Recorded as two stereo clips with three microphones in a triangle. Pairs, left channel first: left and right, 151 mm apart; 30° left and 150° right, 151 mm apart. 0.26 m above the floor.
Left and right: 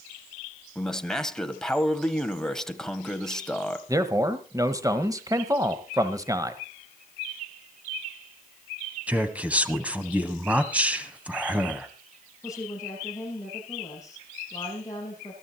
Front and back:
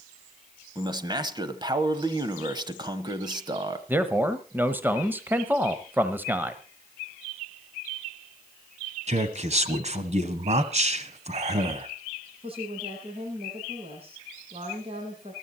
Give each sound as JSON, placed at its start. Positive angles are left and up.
{"t": 0.8, "sound": "a man speaking", "azimuth_deg": 175, "distance_m": 1.3}
{"t": 3.9, "sound": "a man speaking", "azimuth_deg": -95, "distance_m": 1.1}
{"t": 9.1, "sound": "a man speaking", "azimuth_deg": -170, "distance_m": 1.6}
{"t": 12.4, "sound": "a woman speaking", "azimuth_deg": 160, "distance_m": 9.0}